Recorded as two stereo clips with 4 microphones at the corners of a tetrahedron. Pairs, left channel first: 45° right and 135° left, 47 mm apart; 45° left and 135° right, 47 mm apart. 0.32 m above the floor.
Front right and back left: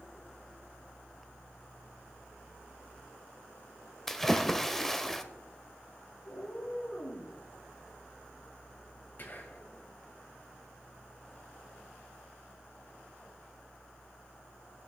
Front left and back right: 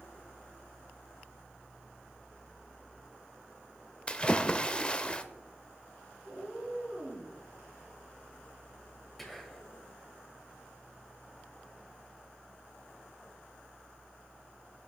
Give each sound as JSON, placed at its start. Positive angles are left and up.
{"t": 4.1, "sound": "a splash", "azimuth_deg": 25, "distance_m": 0.7}
{"t": 6.2, "sound": "a cat meowing", "azimuth_deg": -55, "distance_m": 3.5}
{"t": 9.2, "sound": "whispering", "azimuth_deg": -40, "distance_m": 1.8}